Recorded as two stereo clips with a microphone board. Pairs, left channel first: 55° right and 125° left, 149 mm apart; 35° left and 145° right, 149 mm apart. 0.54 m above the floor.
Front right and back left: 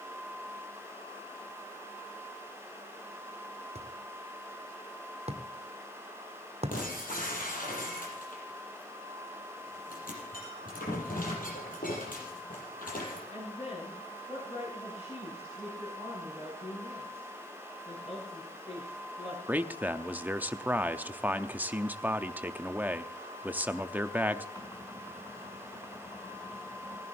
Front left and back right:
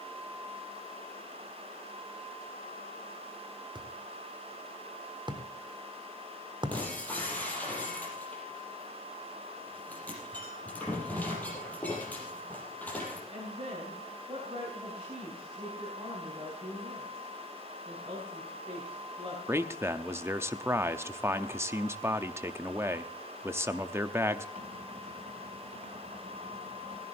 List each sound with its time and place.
3.8 s a thud: 160° left, 1.4 m
6.7 s breaking glass: 45° right, 5 m
13.3 s a woman speaking: 85° right, 6 m
19.5 s a man speaking: straight behind, 0.6 m
24.6 s knocking: 120° right, 4.5 m